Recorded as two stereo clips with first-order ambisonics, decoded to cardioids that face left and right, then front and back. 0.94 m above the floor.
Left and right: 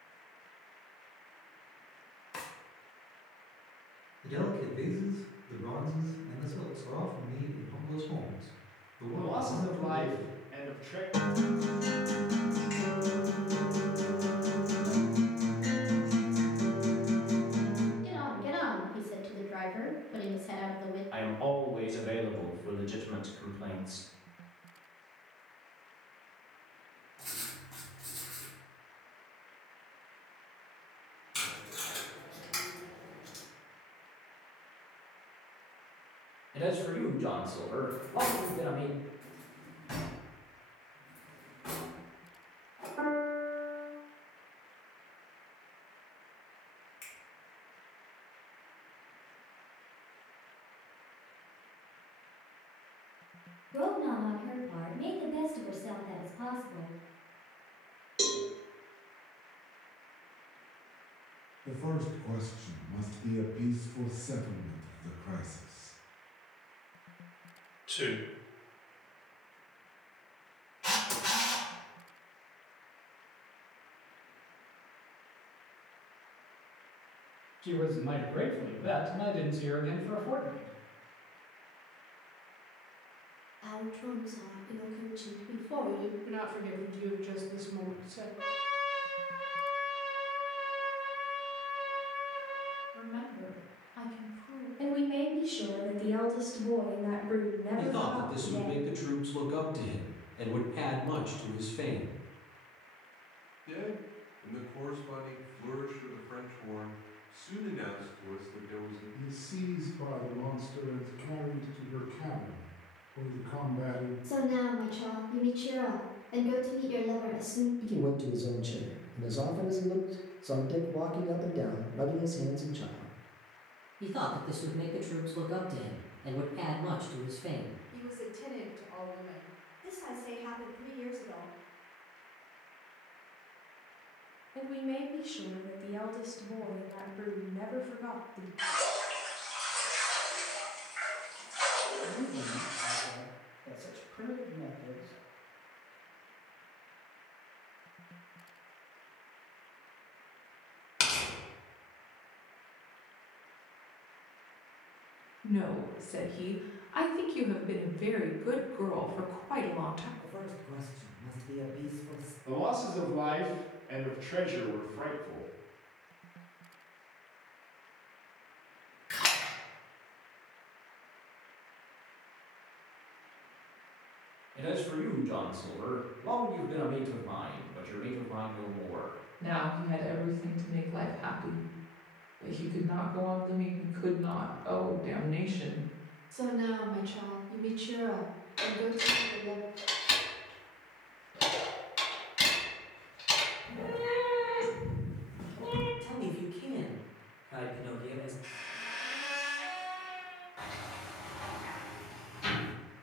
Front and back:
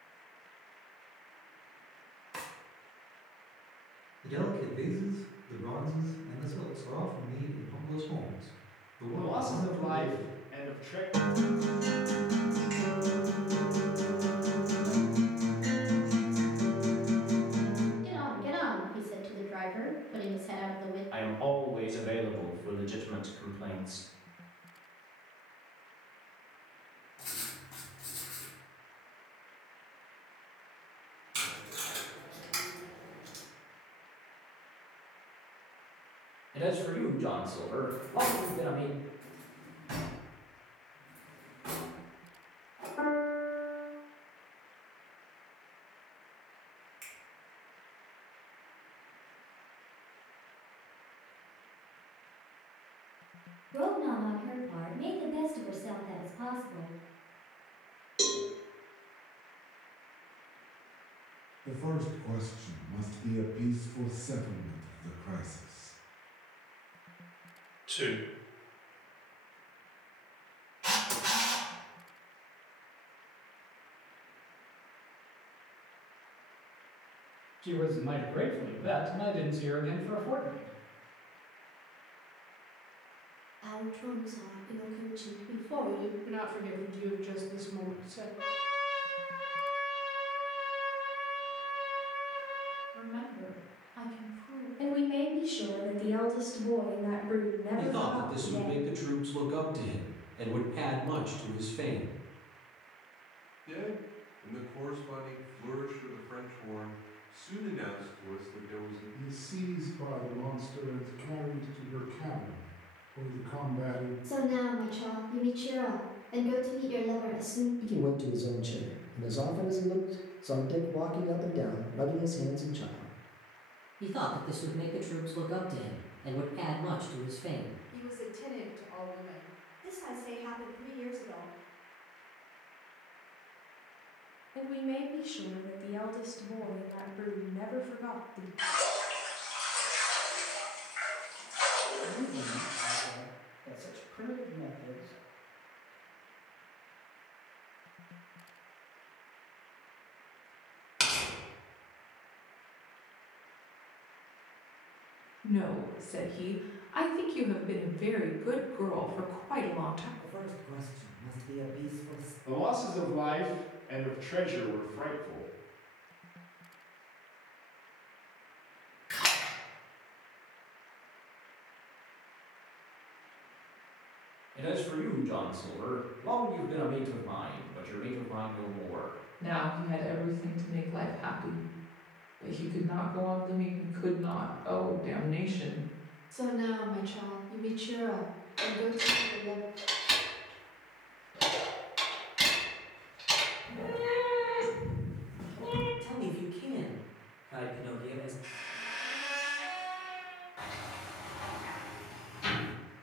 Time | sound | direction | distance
2.3 | a drawer | 120° left | 0.5 m
4.2 | a man speaking | 115° left | 1.4 m
9.2 | a man speaking | 30° right | 1.0 m
11.1 | a guitar | 135° left | 1.1 m
18.0 | a woman speaking | 110° left | 0.8 m
21.1 | a man speaking | 175° left | 1.0 m
27.2 | writing | 10° right | 1.1 m
31.3 | tape being pulled | 170° left | 1.4 m
36.5 | a man speaking | 95° left | 1.0 m
37.9 | cutlery clinking | 155° left | 1.2 m
43.0 | a piano | 65° right | 0.8 m
47.0 | a finger snap | 120° left | 1.1 m
53.7 | a woman speaking | 160° left | 1.0 m
58.2 | a cowbell | 135° right | 0.7 m
61.6 | a man speaking | 130° left | 1.4 m
67.9 | a man speaking | 120° left | 0.6 m
70.8 | a camera shutter | 155° left | 1.4 m
77.6 | a man speaking | 100° left | 1.4 m
83.6 | a woman speaking | 135° left | 1.0 m
86.2 | a woman speaking | 125° right | 0.6 m
88.4 | a trumpet | 5° right | 0.7 m
92.9 | a woman speaking | 110° left | 0.7 m
94.8 | a woman speaking | 10° left | 0.9 m
97.8 | a man speaking | 125° left | 0.8 m
103.7 | a man speaking | 95° left | 1.1 m
109.1 | a man speaking | 85° left | 0.9 m
114.2 | a woman speaking | 70° left | 0.5 m
117.8 | a man speaking | 20° right | 0.5 m
124.0 | a man speaking | 145° right | 1.1 m
127.9 | a woman speaking | 25° left | 0.7 m
129.8 | a woman speaking | 110° left | 1.3 m
134.6 | a woman speaking | 20° left | 0.5 m
138.6 | a splash | 10° left | 0.6 m
142.0 | a man speaking | 30° right | 1.1 m
151.0 | tearing paper | 75° left | 0.8 m
155.4 | a woman speaking | 55° left | 0.6 m
160.2 | a man speaking | 155° left | 0.7 m
162.4 | a man speaking | 70° right | 1.1 m
169.1 | a splash | 70° left | 0.7 m
174.6 | a man speaking | 125° right | 0.8 m
179.4 | a woman speaking | 85° right | 1.0 m
186.3 | a woman speaking | 115° right | 0.7 m
188.6 | a dropped coin | 100° left | 1.4 m
193.6 | a cat meowing | 60° left | 0.7 m
196.0 | a man speaking | 100° left | 1.2 m
198.4 | a squeak | 125° left | 1.0 m
200.6 | a sliding door | 35° left | 0.8 m